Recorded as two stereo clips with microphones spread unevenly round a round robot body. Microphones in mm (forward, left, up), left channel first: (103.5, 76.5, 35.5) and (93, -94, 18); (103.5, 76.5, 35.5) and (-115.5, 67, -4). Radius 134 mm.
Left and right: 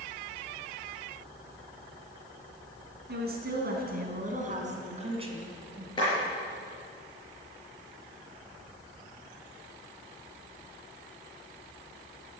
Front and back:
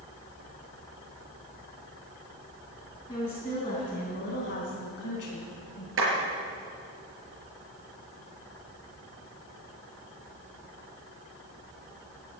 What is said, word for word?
There was still left to him a little house in the country.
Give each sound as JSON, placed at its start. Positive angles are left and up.
{"t": 3.1, "sound": "a woman speaking", "azimuth_deg": -75, "distance_m": 4.0}
{"t": 6.0, "sound": "a clap", "azimuth_deg": 160, "distance_m": 6.0}